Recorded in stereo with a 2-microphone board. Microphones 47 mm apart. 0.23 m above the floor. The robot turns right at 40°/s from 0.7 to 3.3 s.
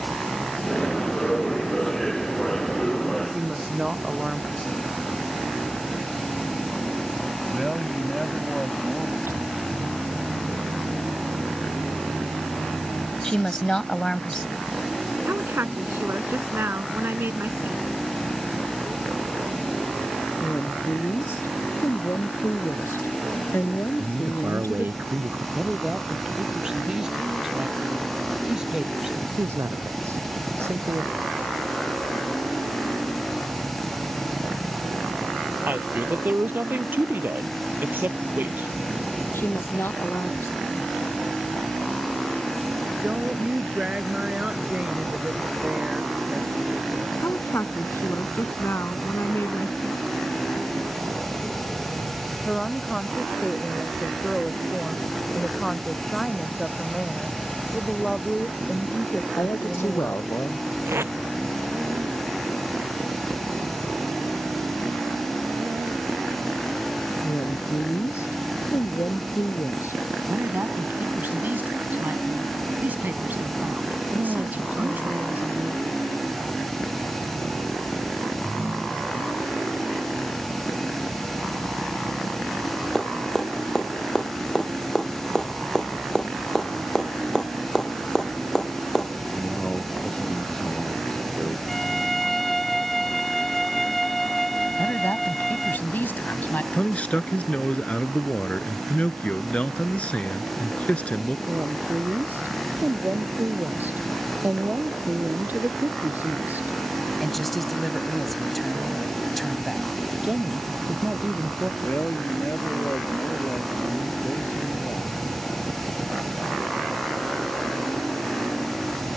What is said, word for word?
You must not alarm Christina. Well, you never was wrong. She must not alarm Christina. I was talking to her just now when I made my scene. When please, then run through West, and run through far away. Never walk with papers in these papers, not these papers. He's not a bad. Simply a I feel that there is nothing to be done, except wait. She must not alarm us. Don't you drag my Aunt Jane into this affair. I was talking to her just now when I made my scene. Her unconscious stateliness of girlish form and the conscious shyness of her manner were the loveliest inconsistency. I like it too well, Lauren. Run please, and run through West. Better walk with papers in these papers, not these papers in front. Oh, it's a Honey stuck his nose out of the water, and Pinocchio knelt on the sand and kissed him with run through east and run through west, and run through into the Christmas nest. And just as deliberately as he turned away, turned back. Jenny did not even look. Well, you never was more like me, both in life.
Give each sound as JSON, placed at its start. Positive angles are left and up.
{"t": 3.2, "sound": "a woman speaking", "side_deg": -10}
{"t": 7.5, "sound": "a man speaking", "side_deg": 5}
{"t": 9.3, "sound": "a microwave", "side_deg": -60}
{"t": 13.2, "sound": "a woman speaking", "side_deg": 15}
{"t": 15.3, "sound": "a woman speaking", "side_deg": -55}
{"t": 20.4, "sound": "a woman speaking", "side_deg": 55}
{"t": 24.0, "sound": "a man speaking", "side_deg": -45}
{"t": 25.5, "sound": "a woman speaking", "side_deg": -15}
{"t": 29.4, "sound": "a man speaking", "side_deg": -60}
{"t": 35.7, "sound": "a woman speaking", "side_deg": -40}
{"t": 39.3, "sound": "a woman speaking", "side_deg": 50}
{"t": 43.0, "sound": "a woman speaking", "side_deg": -20}
{"t": 47.2, "sound": "a woman speaking", "side_deg": 60}
{"t": 52.5, "sound": "a woman speaking", "side_deg": 10}
{"t": 59.4, "sound": "a man speaking", "side_deg": 65}
{"t": 60.9, "sound": "tape being pulled", "side_deg": -60}
{"t": 67.2, "sound": "a woman speaking", "side_deg": 75}
{"t": 70.3, "sound": "a woman speaking", "side_deg": -40}
{"t": 74.1, "sound": "a woman speaking", "side_deg": -30}
{"t": 78.4, "sound": "a ringtone", "side_deg": -30}
{"t": 83.0, "sound": "dripping", "side_deg": 10}
{"t": 89.4, "sound": "a man speaking", "side_deg": 20}
{"t": 91.7, "sound": "a violin", "side_deg": 5}
{"t": 94.8, "sound": "a woman speaking", "side_deg": 40}
{"t": 96.7, "sound": "a man speaking", "side_deg": 25}
{"t": 101.5, "sound": "a woman speaking", "side_deg": -35}
{"t": 107.2, "sound": "a man speaking", "side_deg": 5}
{"t": 110.2, "sound": "a woman speaking", "side_deg": -20}
{"t": 111.8, "sound": "a man speaking", "side_deg": 45}